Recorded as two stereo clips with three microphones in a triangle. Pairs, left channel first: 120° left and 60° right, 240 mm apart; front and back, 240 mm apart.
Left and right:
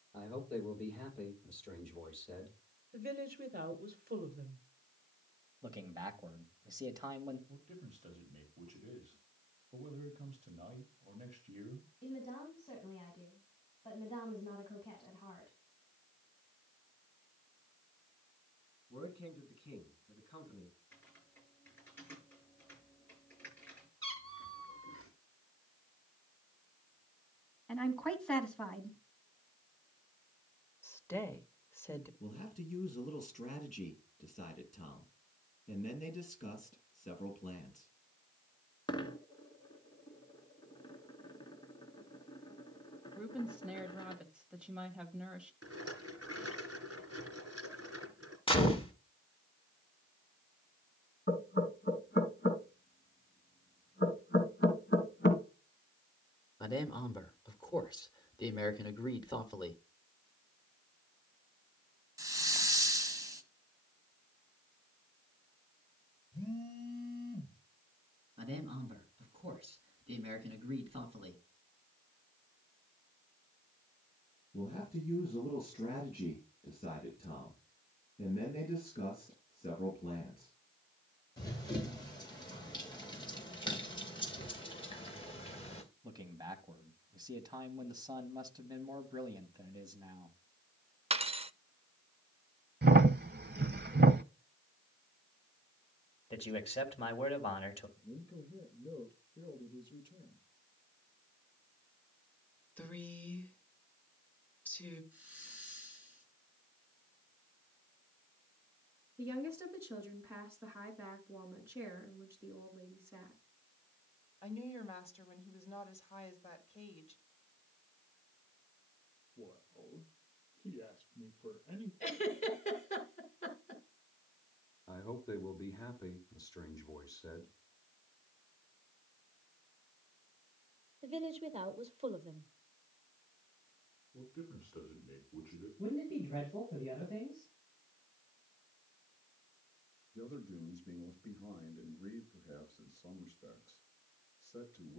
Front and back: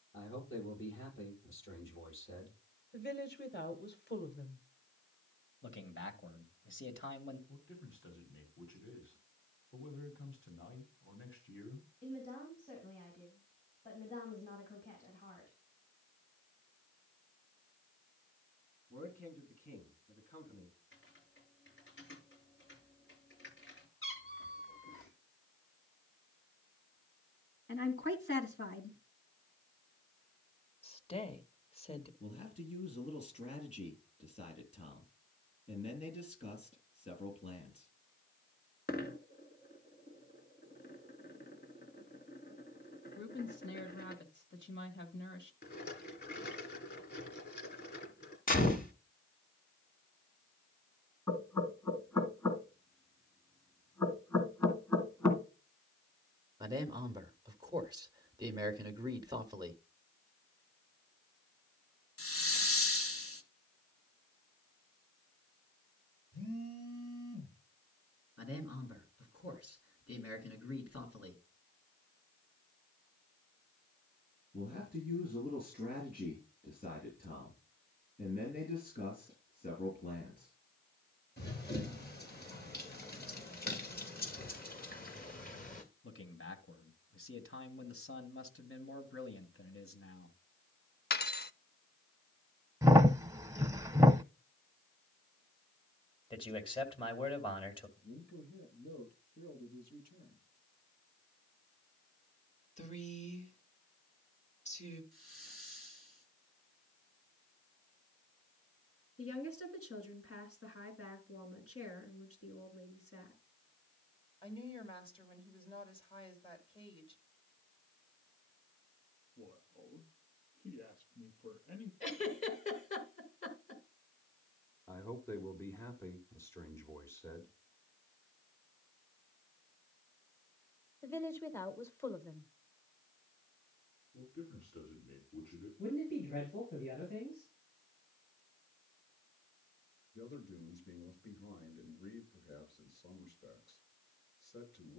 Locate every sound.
0.1 s a man speaking: 35° left, 8.5 m
2.9 s a woman speaking: 25° right, 2.0 m
5.6 s a man speaking: 10° left, 2 m
7.5 s a man speaking: 5° right, 2.5 m
12.0 s a woman speaking: 50° left, 4 m
18.9 s a man speaking: 55° left, 3.5 m
20.9 s typing on a keyboard: 40° left, 7.5 m
24.0 s a cat meowing: 30° right, 2.5 m
27.7 s a woman speaking: 35° left, 2.5 m
30.8 s a woman speaking: 45° left, 1.0 m
32.2 s a man speaking: 60° left, 4.5 m
38.9 s a dropped coin: 50° left, 1.4 m
43.2 s a woman speaking: 25° left, 2 m
45.6 s a rattle: 50° right, 2.5 m
48.5 s a gunshot: 50° left, 2 m
51.3 s knocking: 75° left, 2.0 m
56.6 s a man speaking: 150° left, 1.0 m
62.2 s a hiss: 15° left, 1.5 m
66.3 s a phone buzzing: 45° left, 5.5 m
68.4 s a man speaking: 5° left, 4 m
74.5 s a man speaking: 55° left, 5.5 m
81.4 s running footsteps: 45° left, 5.5 m; by 85.8 s 55° left, 2.5 m
86.0 s a man speaking: 15° left, 1.9 m
91.1 s cutlery clinking: 5° right, 0.5 m
92.8 s a crack: 100° right, 0.6 m
96.3 s a man speaking: 60° left, 2.5 m
98.0 s a man speaking: 50° left, 8.5 m
102.8 s a woman speaking: 40° left, 1.7 m
105.1 s a hiss: 25° left, 4 m
109.2 s a woman speaking: 20° left, 4.5 m
114.4 s a woman speaking: 60° left, 2 m
119.4 s a man speaking: 55° left, 9 m
122.0 s a giggle: 60° left, 2 m
124.9 s a man speaking: 65° left, 1.5 m
131.0 s a woman speaking: 70° right, 1.0 m
134.1 s a man speaking: 40° left, 4.5 m
135.8 s a man speaking: 50° left, 6 m
140.1 s a man speaking: 40° left, 6 m